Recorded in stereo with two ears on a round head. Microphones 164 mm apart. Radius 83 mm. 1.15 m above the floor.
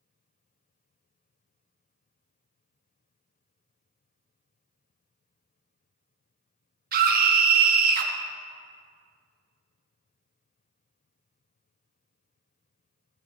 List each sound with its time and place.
6.9 s a scream: 55° right (ahead or behind), 1.4 m